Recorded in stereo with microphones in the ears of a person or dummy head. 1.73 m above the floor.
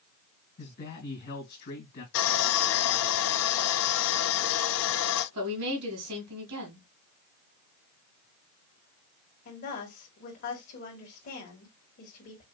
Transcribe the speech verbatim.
His daddy held straight down. But we may do the same thing again. And thus, with us to understand is to be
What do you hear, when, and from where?
0.6 s a man speaking: 50° left (ahead or behind), 2 m
2.1 s sawing: 80° left, 0.5 m
5.3 s a woman speaking: 80° right, 2.5 m
9.4 s a woman speaking: 45° left (ahead or behind), 1.8 m